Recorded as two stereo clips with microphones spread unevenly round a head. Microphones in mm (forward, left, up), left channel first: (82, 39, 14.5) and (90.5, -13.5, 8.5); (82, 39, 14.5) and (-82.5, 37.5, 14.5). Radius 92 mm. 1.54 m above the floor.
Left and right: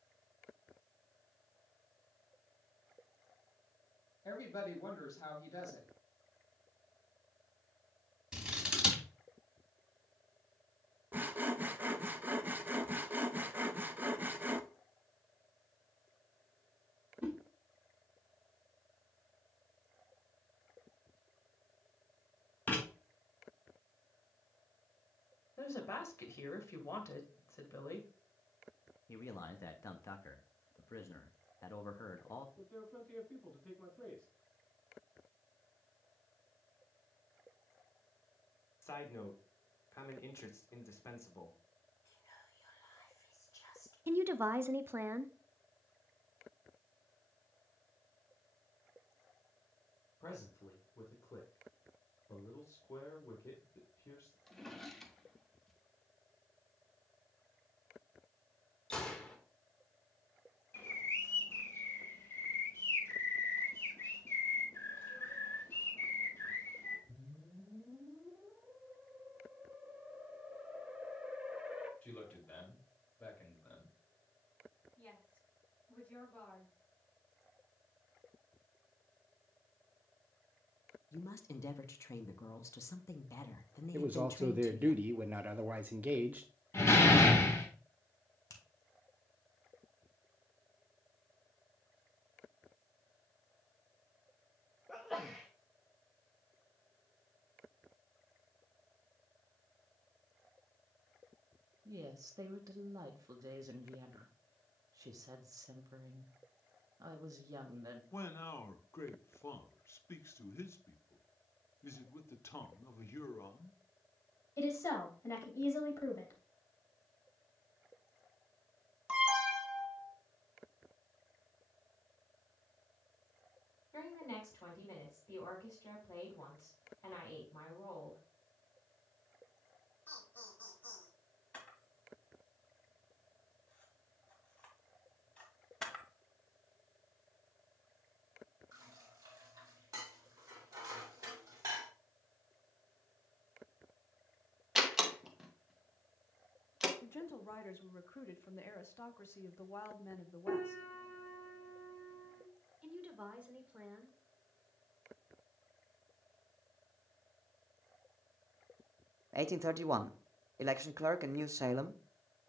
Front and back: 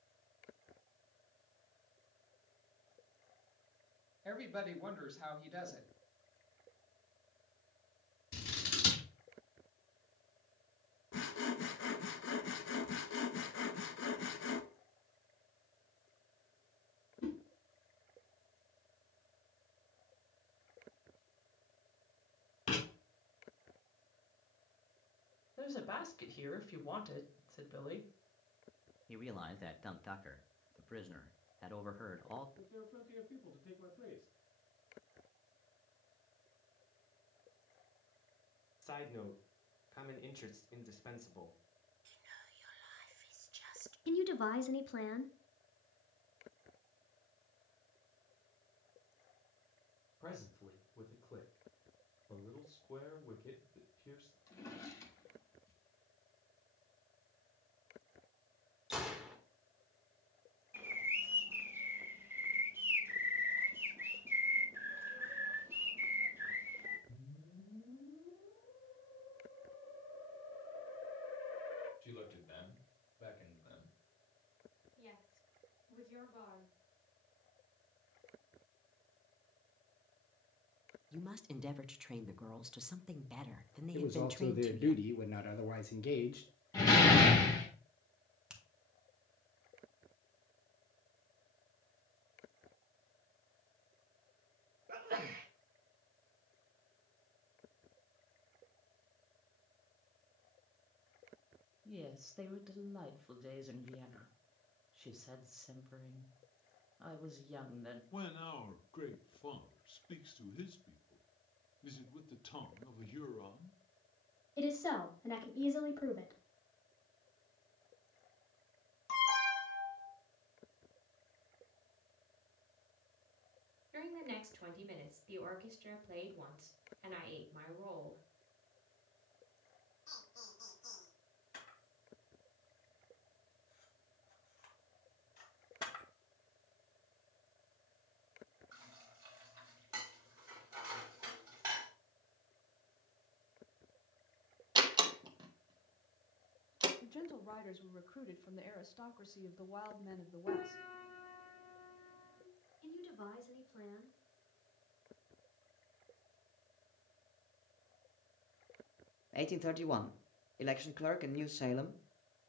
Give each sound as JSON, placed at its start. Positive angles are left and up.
{"t": 4.2, "sound": "a woman speaking", "azimuth_deg": 95, "distance_m": 2.0}
{"t": 8.3, "sound": "scissors", "azimuth_deg": -5, "distance_m": 3.0}
{"t": 11.1, "sound": "sawing", "azimuth_deg": -20, "distance_m": 0.6}
{"t": 17.2, "sound": "a whoosh", "azimuth_deg": -20, "distance_m": 2.5}
{"t": 22.7, "sound": "writing", "azimuth_deg": 40, "distance_m": 4.5}
{"t": 25.6, "sound": "a woman speaking", "azimuth_deg": 70, "distance_m": 1.8}
{"t": 29.1, "sound": "a man speaking", "azimuth_deg": 85, "distance_m": 0.6}
{"t": 32.6, "sound": "a man speaking", "azimuth_deg": 30, "distance_m": 4.5}
{"t": 38.8, "sound": "a man speaking", "azimuth_deg": 70, "distance_m": 1.6}
{"t": 42.0, "sound": "whispering", "azimuth_deg": 165, "distance_m": 0.6}
{"t": 44.1, "sound": "a woman speaking", "azimuth_deg": -30, "distance_m": 0.7}
{"t": 50.2, "sound": "a man speaking", "azimuth_deg": 70, "distance_m": 1.4}
{"t": 54.5, "sound": "a drawer", "azimuth_deg": 40, "distance_m": 1.0}
{"t": 58.9, "sound": "a gunshot", "azimuth_deg": 100, "distance_m": 1.2}
{"t": 60.7, "sound": "a bird", "azimuth_deg": 110, "distance_m": 1.1}
{"t": 67.1, "sound": "a whoosh", "azimuth_deg": -10, "distance_m": 1.4}
{"t": 72.0, "sound": "a man speaking", "azimuth_deg": 35, "distance_m": 3.0}
{"t": 75.0, "sound": "a woman speaking", "azimuth_deg": 45, "distance_m": 4.5}
{"t": 81.1, "sound": "a woman speaking", "azimuth_deg": 95, "distance_m": 0.7}
{"t": 83.9, "sound": "a man speaking", "azimuth_deg": -25, "distance_m": 0.5}
{"t": 86.7, "sound": "a door slam", "azimuth_deg": 70, "distance_m": 2.5}
{"t": 88.5, "sound": "a finger snap", "azimuth_deg": 95, "distance_m": 1.7}
{"t": 94.9, "sound": "a sneeze", "azimuth_deg": -175, "distance_m": 0.6}
{"t": 101.8, "sound": "a woman speaking", "azimuth_deg": -90, "distance_m": 1.0}
{"t": 108.1, "sound": "a man speaking", "azimuth_deg": 60, "distance_m": 1.1}
{"t": 114.6, "sound": "a woman speaking", "azimuth_deg": 70, "distance_m": 2.5}
{"t": 119.1, "sound": "an alarm", "azimuth_deg": -10, "distance_m": 3.5}
{"t": 123.9, "sound": "a woman speaking", "azimuth_deg": 150, "distance_m": 1.9}
{"t": 130.1, "sound": "laughter", "azimuth_deg": 45, "distance_m": 3.5}
{"t": 131.5, "sound": "a camera shutter", "azimuth_deg": 35, "distance_m": 3.0}
{"t": 135.8, "sound": "a camera shutter", "azimuth_deg": 40, "distance_m": 1.5}
{"t": 138.7, "sound": "dishes clattering", "azimuth_deg": -110, "distance_m": 2.0}
{"t": 144.8, "sound": "a door slam", "azimuth_deg": -165, "distance_m": 0.6}
{"t": 147.0, "sound": "a woman speaking", "azimuth_deg": 65, "distance_m": 1.0}
{"t": 150.5, "sound": "a piano", "azimuth_deg": 45, "distance_m": 4.5}
{"t": 152.8, "sound": "a woman speaking", "azimuth_deg": -15, "distance_m": 1.7}
{"t": 159.3, "sound": "a man speaking", "azimuth_deg": -50, "distance_m": 0.6}